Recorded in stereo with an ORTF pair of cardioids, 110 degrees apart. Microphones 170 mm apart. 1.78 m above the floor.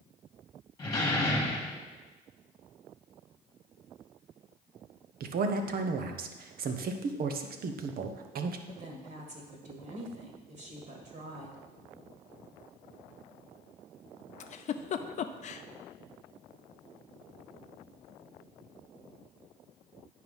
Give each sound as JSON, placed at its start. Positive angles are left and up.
{"t": 0.8, "sound": "a door slam", "azimuth_deg": 20, "distance_m": 1.8}
{"t": 5.2, "sound": "a man speaking", "azimuth_deg": -55, "distance_m": 1.0}
{"t": 8.7, "sound": "a woman speaking", "azimuth_deg": -45, "distance_m": 2.0}
{"t": 14.4, "sound": "a giggle", "azimuth_deg": 45, "distance_m": 0.6}